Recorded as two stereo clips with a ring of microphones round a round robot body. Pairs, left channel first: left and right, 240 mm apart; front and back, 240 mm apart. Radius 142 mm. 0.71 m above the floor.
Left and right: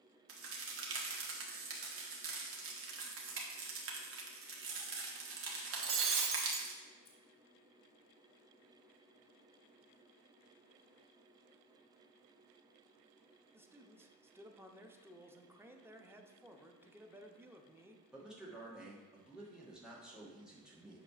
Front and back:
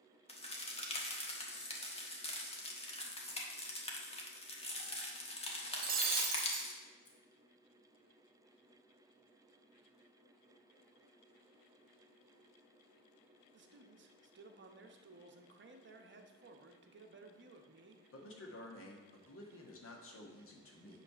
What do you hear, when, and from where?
0.3 s a crack: 65° right, 1.4 m
5.7 s breaking glass: 125° right, 0.9 m
7.0 s keys jangling: 55° left, 1.2 m
13.5 s a man speaking: 170° right, 0.9 m
18.1 s a man speaking: 5° right, 1.5 m